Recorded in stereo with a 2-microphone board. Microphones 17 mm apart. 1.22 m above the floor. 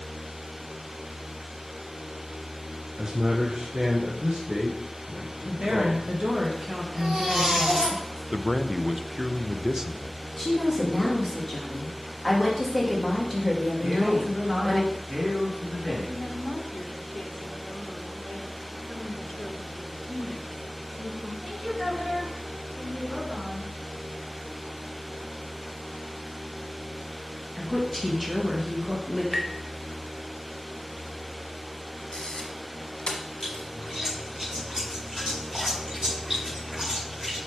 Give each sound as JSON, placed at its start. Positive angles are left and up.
{"t": 3.0, "sound": "a man speaking", "side_deg": -40, "distance_m": 0.7}
{"t": 5.5, "sound": "a woman speaking", "side_deg": -55, "distance_m": 1.4}
{"t": 7.0, "sound": "a baby crying", "side_deg": -70, "distance_m": 4.0}
{"t": 8.3, "sound": "a man speaking", "side_deg": -30, "distance_m": 0.6}
{"t": 10.4, "sound": "a woman speaking", "side_deg": 15, "distance_m": 1.9}
{"t": 13.8, "sound": "a man speaking", "side_deg": -45, "distance_m": 3.0}
{"t": 16.1, "sound": "a woman speaking", "side_deg": 50, "distance_m": 1.2}
{"t": 21.4, "sound": "a woman speaking", "side_deg": 5, "distance_m": 4.0}
{"t": 27.6, "sound": "a woman speaking", "side_deg": 5, "distance_m": 1.7}
{"t": 29.3, "sound": "tapping", "side_deg": -10, "distance_m": 1.0}
{"t": 32.1, "sound": "a camera shutter", "side_deg": 60, "distance_m": 1.4}
{"t": 33.4, "sound": "a splash", "side_deg": -40, "distance_m": 4.5}